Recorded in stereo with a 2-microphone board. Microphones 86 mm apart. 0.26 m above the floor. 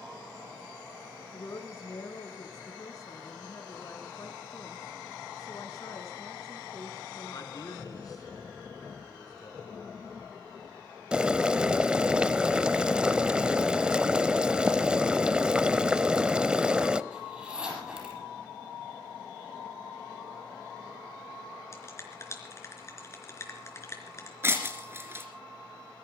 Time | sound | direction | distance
1.3 | a woman speaking | 45° left (ahead or behind) | 3 m
7.3 | a man speaking | 45° left (ahead or behind) | 2.5 m
11.1 | boiling | 10° right (ahead or behind) | 0.7 m
17.1 | a zipper | 10° right (ahead or behind) | 6.5 m
21.7 | a finger snap | 35° left (ahead or behind) | 3.5 m
24.4 | breaking glass | 25° right (ahead or behind) | 2 m